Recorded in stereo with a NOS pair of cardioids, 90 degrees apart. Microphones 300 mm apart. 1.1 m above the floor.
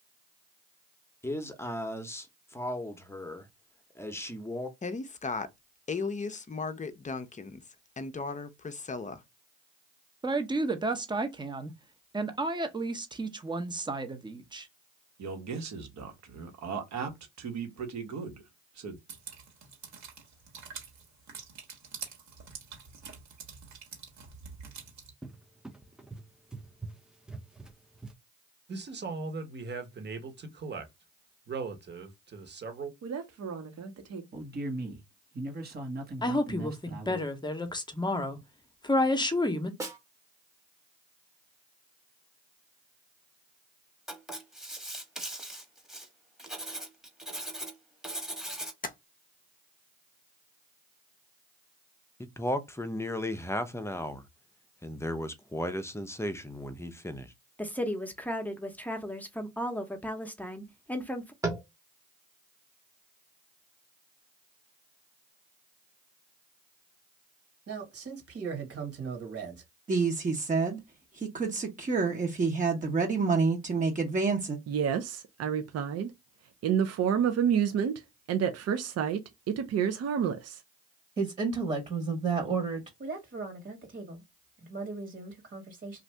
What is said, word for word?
His eyes followed her as she walked. Hetty Scott, alias Margaret Duncans, and daughter Priscilla. But I do the best I can, and I at least teach one side of each. Your guesses, Doctor, are apt to be pretty good, said... This is all that we have been able to collect, relative to the several... We left Veronica at the table. Oh, dear me. You never saw nothing I like hope you will think flower. better of their looks tomorrow, for I assure you... He talked for nearly half an hour, and there was quite a sensation when he finished. The city was crowded with travelers from all over Palestine and from... Now, since Pierre had come to know the Reds... These, he said, he could secure if he had the ready money to make advances. Yes, I replied, in the form of amusement, and at first sight it appears harmless. His intellect was of that order. We left Veronica at the table, and Mother resumed her conversation.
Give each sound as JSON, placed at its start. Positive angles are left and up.
{"t": 1.2, "sound": "a man speaking", "azimuth_deg": 10, "distance_m": 0.8}
{"t": 4.8, "sound": "a woman speaking", "azimuth_deg": 25, "distance_m": 0.6}
{"t": 10.2, "sound": "a woman speaking", "azimuth_deg": -15, "distance_m": 0.8}
{"t": 15.2, "sound": "a man speaking", "azimuth_deg": -65, "distance_m": 1.3}
{"t": 19.1, "sound": "dripping", "azimuth_deg": -65, "distance_m": 1.4}
{"t": 25.2, "sound": "a cupboard door", "azimuth_deg": -5, "distance_m": 0.5}
{"t": 28.7, "sound": "a man speaking", "azimuth_deg": -35, "distance_m": 1.2}
{"t": 33.0, "sound": "a woman speaking", "azimuth_deg": -60, "distance_m": 1.2}
{"t": 34.3, "sound": "a man speaking", "azimuth_deg": -35, "distance_m": 1.5}
{"t": 36.2, "sound": "a woman speaking", "azimuth_deg": 15, "distance_m": 0.9}
{"t": 39.8, "sound": "a snare drum", "azimuth_deg": -10, "distance_m": 1.0}
{"t": 44.1, "sound": "writing", "azimuth_deg": 0, "distance_m": 1.1}
{"t": 48.8, "sound": "tapping", "azimuth_deg": 30, "distance_m": 0.6}
{"t": 52.2, "sound": "a man speaking", "azimuth_deg": 10, "distance_m": 0.5}
{"t": 57.6, "sound": "a woman speaking", "azimuth_deg": 5, "distance_m": 0.8}
{"t": 61.4, "sound": "tapping", "azimuth_deg": -10, "distance_m": 1.0}
{"t": 67.7, "sound": "a man speaking", "azimuth_deg": -55, "distance_m": 1.8}
{"t": 69.9, "sound": "a woman speaking", "azimuth_deg": -25, "distance_m": 0.9}
{"t": 74.7, "sound": "a woman speaking", "azimuth_deg": -55, "distance_m": 0.6}
{"t": 81.2, "sound": "a woman speaking", "azimuth_deg": -25, "distance_m": 1.2}
{"t": 83.0, "sound": "a woman speaking", "azimuth_deg": -40, "distance_m": 1.4}